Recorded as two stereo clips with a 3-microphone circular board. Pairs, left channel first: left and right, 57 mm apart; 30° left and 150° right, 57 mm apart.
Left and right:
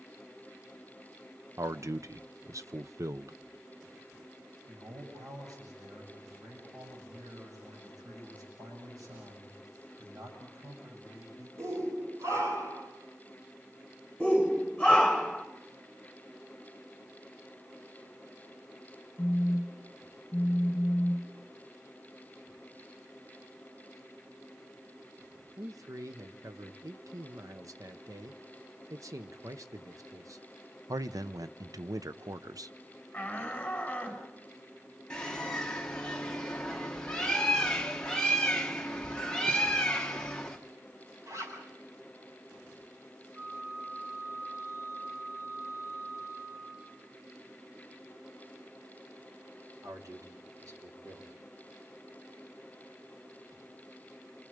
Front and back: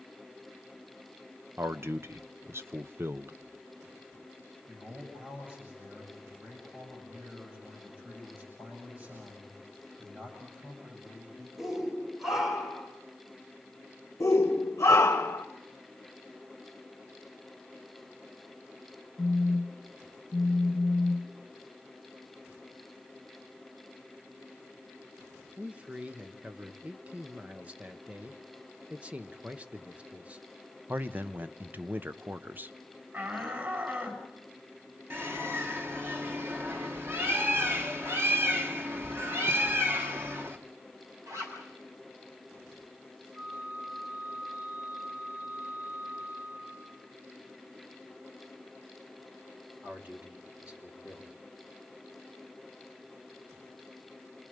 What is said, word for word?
Our duty is fulfilled. The old palaces there, with the great hall of mirrors where the treaty was finally signed, could not be comfortably We three had covered eighteen miles that day. It seemed twice the distance. Party then went into winter quarters. Our duty is fulfilled.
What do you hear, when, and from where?
1.6 s a man speaking: 110° right, 0.7 m
4.7 s a man speaking: 90° right, 8 m
11.6 s a shout: 65° right, 4.5 m
14.2 s a shout: 10° left, 1.1 m
19.2 s a phone buzzing: 75° left, 0.7 m
25.6 s a man speaking: 85° right, 1.1 m
30.9 s a man speaking: 90° right, 0.6 m
33.1 s a shout: 160° left, 7 m
35.1 s a bird: 165° left, 1.4 m
41.3 s a zipper: 120° right, 7 m
43.4 s a flute: 115° right, 3.5 m
49.8 s a man speaking: 85° right, 3.5 m